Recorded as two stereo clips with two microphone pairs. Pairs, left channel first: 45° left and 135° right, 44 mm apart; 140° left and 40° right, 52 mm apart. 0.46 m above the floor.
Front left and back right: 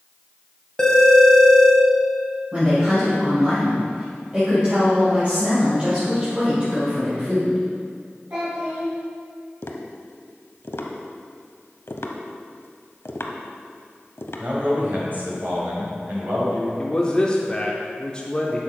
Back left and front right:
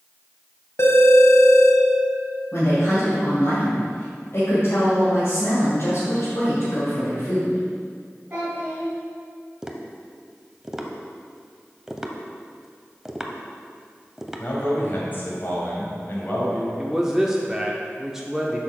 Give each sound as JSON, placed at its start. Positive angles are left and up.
{"t": 0.8, "sound": "a phone ringing", "azimuth_deg": 120, "distance_m": 1.4}
{"t": 2.5, "sound": "a woman speaking", "azimuth_deg": 165, "distance_m": 2.5}
{"t": 8.3, "sound": "a child speaking", "azimuth_deg": -100, "distance_m": 2.5}
{"t": 9.6, "sound": "tapping", "azimuth_deg": 35, "distance_m": 0.6}
{"t": 14.4, "sound": "a man speaking", "azimuth_deg": -175, "distance_m": 2.5}
{"t": 16.8, "sound": "a man speaking", "azimuth_deg": 15, "distance_m": 0.7}